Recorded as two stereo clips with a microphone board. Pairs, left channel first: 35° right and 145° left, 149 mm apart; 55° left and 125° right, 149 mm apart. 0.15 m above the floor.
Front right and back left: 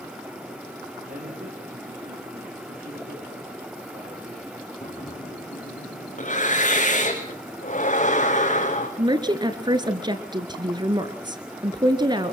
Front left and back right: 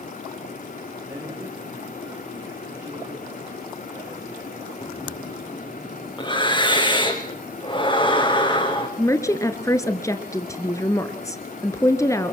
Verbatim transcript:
The merchant at first objected to these remarks, and pointed out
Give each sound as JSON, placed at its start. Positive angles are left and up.
{"t": 1.1, "sound": "a man speaking", "azimuth_deg": 165, "distance_m": 8.0}
{"t": 4.8, "sound": "breathing", "azimuth_deg": 0, "distance_m": 4.5}
{"t": 9.0, "sound": "a woman speaking", "azimuth_deg": 110, "distance_m": 1.4}